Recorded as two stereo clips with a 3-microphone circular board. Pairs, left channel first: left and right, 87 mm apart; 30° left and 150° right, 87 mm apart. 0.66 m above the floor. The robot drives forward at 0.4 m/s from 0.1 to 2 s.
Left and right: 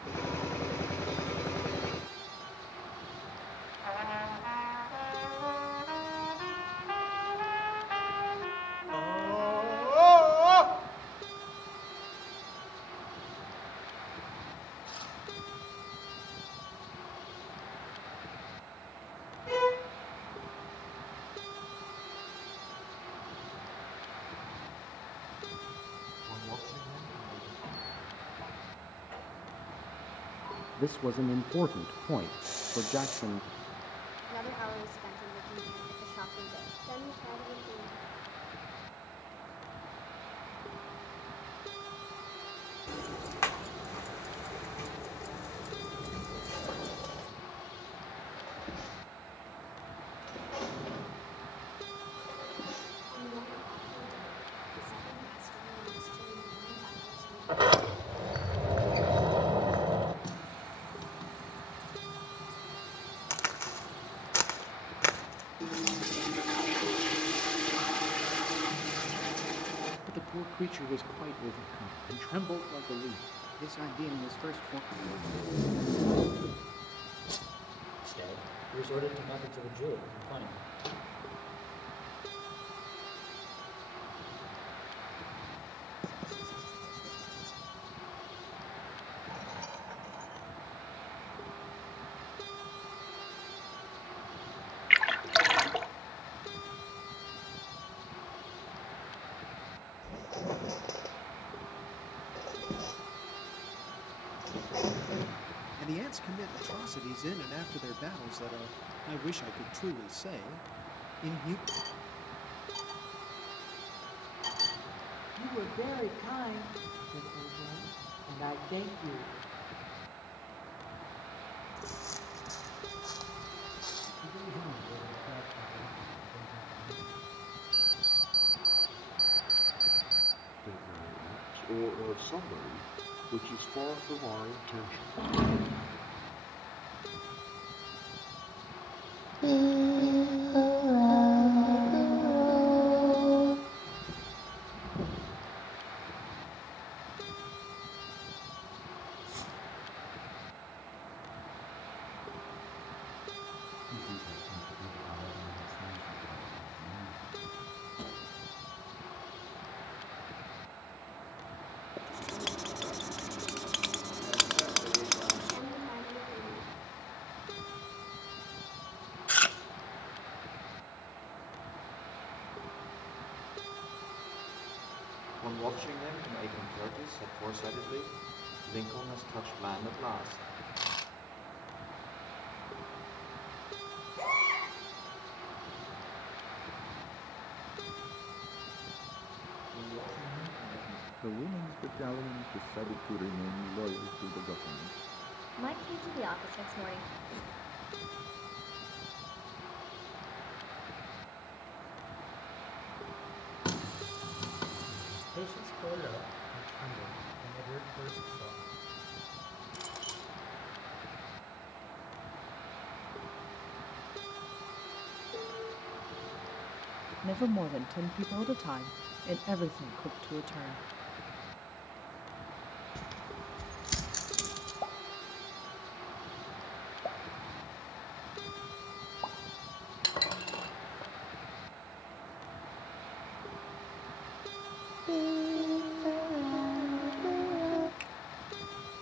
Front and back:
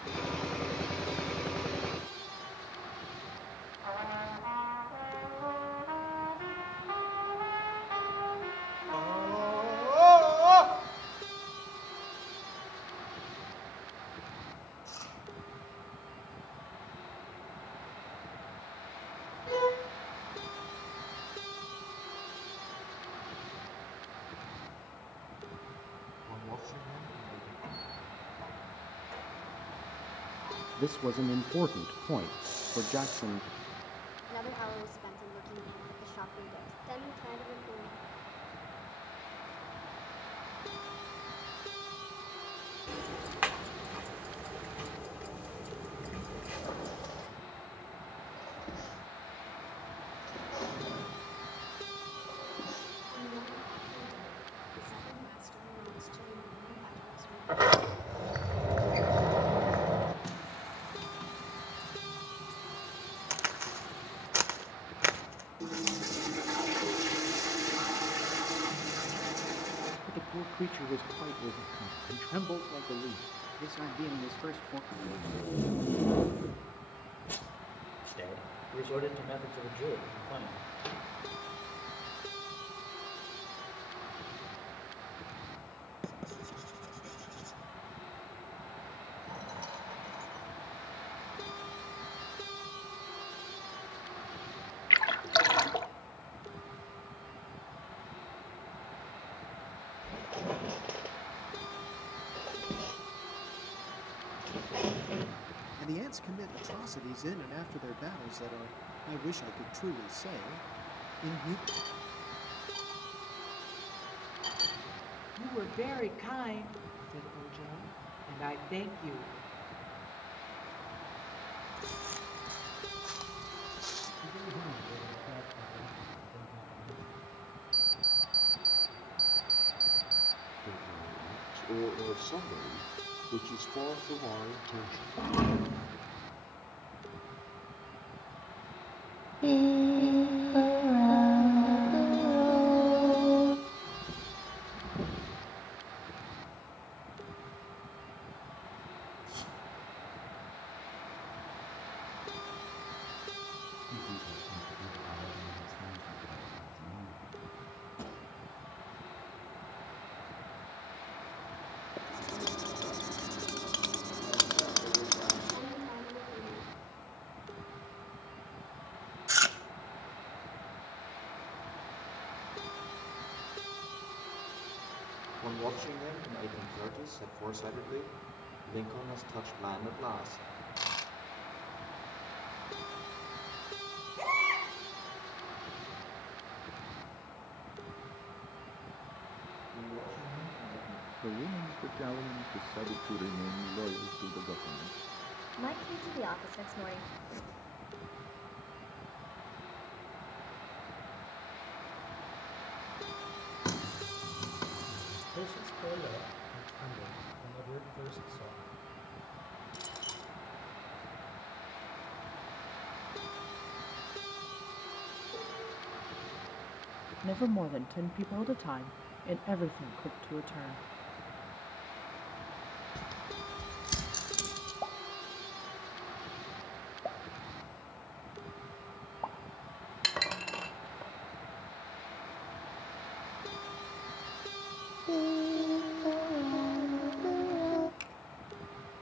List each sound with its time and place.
3.8 s a trumpet: 170° right, 5.5 m
8.9 s a scream: 170° left, 2.5 m
14.8 s chewing: 85° left, 4.5 m
19.5 s a violin: 40° left, 2.5 m
26.3 s a man speaking: 130° right, 2.5 m
27.6 s a squeak: 160° left, 8 m
30.8 s a man speaking: 150° left, 0.7 m
32.4 s a hiss: 170° right, 2.5 m
34.3 s a woman speaking: 55° left, 2 m
36.9 s a woman speaking: 135° left, 2 m
42.9 s ticking: 145° left, 2.5 m
46.3 s a squeak: 75° left, 8 m
53.1 s a woman speaking: 150° right, 5.5 m
57.5 s a sliding door: 115° right, 1.3 m
60.2 s a running tap: 120° left, 3 m
63.3 s a crack: 150° left, 1.0 m
65.6 s a toilet flushing: 170° left, 1.8 m
70.1 s a man speaking: 10° right, 0.9 m
73.6 s a man speaking: 165° left, 1.0 m
74.9 s tape being pulled: 95° left, 1.8 m
78.0 s a man speaking: 100° left, 3 m
80.8 s a microwave: 100° left, 1.2 m
86.0 s writing: 125° left, 2.5 m
89.2 s a rattle: 150° right, 3 m
94.9 s a splash: straight ahead, 0.8 m
100.0 s a squeak: 140° left, 1.5 m
105.8 s a man speaking: 175° right, 0.7 m
111.7 s cutlery clinking: 135° right, 1.3 m
115.4 s a woman speaking: 110° left, 2.0 m
121.8 s footsteps: 150° left, 2.5 m; by 124.1 s 115° left, 2.0 m
124.2 s a man speaking: 140° right, 9.5 m
127.7 s an alarm clock: 130° left, 0.6 m
130.7 s a man speaking: 25° left, 1.0 m
135.2 s a thud: 90° left, 6 m
139.4 s singing: 95° left, 0.7 m
143.7 s breathing: 110° left, 5 m
149.3 s a whoosh: 145° right, 3.5 m
153.9 s a man speaking: 145° right, 4.5 m
158.0 s a pop: 95° left, 8.5 m
162.0 s writing: 5° right, 0.6 m
165.5 s a woman speaking: 155° right, 6 m
169.3 s chewing: 160° left, 0.8 m
175.4 s a man speaking: 160° right, 2.5 m
180.8 s a dropped coin: 65° left, 0.8 m
184.2 s a baby crying: 145° left, 9 m
189.7 s a man speaking: 135° left, 7 m
191.2 s a man speaking: 145° left, 0.7 m
195.6 s a woman speaking: 15° left, 1.3 m
197.1 s a whoosh: 85° left, 5.5 m
203.7 s a running tap: 70° left, 1.5 m
205.3 s a man speaking: 25° left, 2.5 m
209.7 s a clink: 55° left, 2.5 m
215.3 s a piano: 75° left, 7.5 m
217.2 s a woman speaking: 15° right, 0.5 m
222.9 s tearing paper: 60° left, 6 m
224.8 s a pop: 95° left, 1.5 m
230.0 s dishes clattering: 115° left, 1.2 m
235.1 s singing: 10° right, 0.5 m
238.0 s a finger snap: 160° right, 1.7 m